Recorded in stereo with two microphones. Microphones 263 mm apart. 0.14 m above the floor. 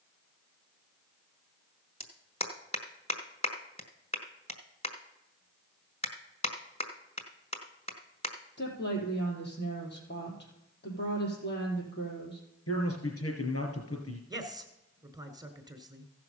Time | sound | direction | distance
2.0 | a clap | 25° left (ahead or behind) | 1.3 m
8.6 | a woman speaking | 40° left (ahead or behind) | 4.5 m
12.7 | a man speaking | 60° left (ahead or behind) | 4 m
14.3 | a man speaking | 15° right (ahead or behind) | 1.4 m